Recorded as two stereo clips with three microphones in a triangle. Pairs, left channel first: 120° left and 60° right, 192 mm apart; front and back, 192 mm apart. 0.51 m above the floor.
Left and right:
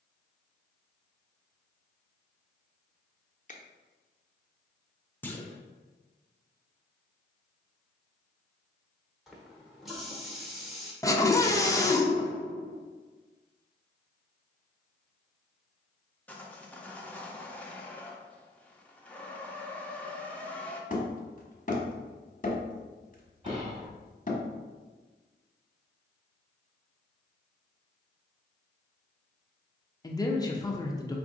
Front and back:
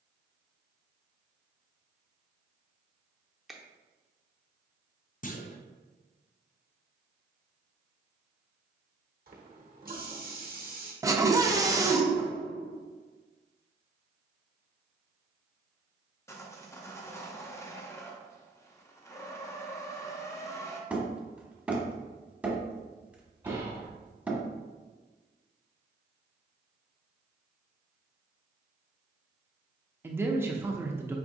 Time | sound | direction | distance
3.5 | a finger snap | 90° left | 0.7 m
5.2 | a clunk | 40° left | 0.6 m
9.3 | a running tap | 150° right | 1.0 m
11.0 | a scream | 150° left | 0.7 m
16.3 | sawing | 50° left | 0.7 m
20.9 | hammering | 100° left | 1.1 m
23.4 | whispering | 115° right | 1.9 m
30.0 | a man speaking | 125° left | 0.6 m